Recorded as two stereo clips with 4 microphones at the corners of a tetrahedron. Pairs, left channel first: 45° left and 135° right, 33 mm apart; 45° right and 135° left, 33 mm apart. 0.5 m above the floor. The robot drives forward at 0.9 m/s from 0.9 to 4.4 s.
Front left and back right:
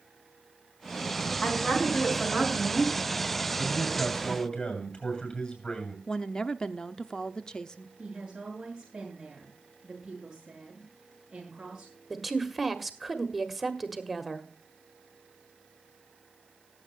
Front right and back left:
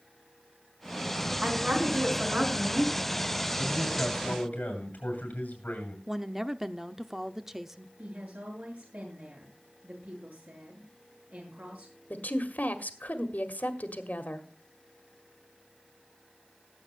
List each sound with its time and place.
1.4 s a woman speaking: 100° left, 5 m; by 2.9 s 115° left, 5.5 m
3.6 s a man speaking: 15° right, 8 m
6.1 s a woman speaking: 65° left, 0.7 m
8.0 s a woman speaking: 155° left, 7 m
12.1 s a woman speaking: 50° right, 1.7 m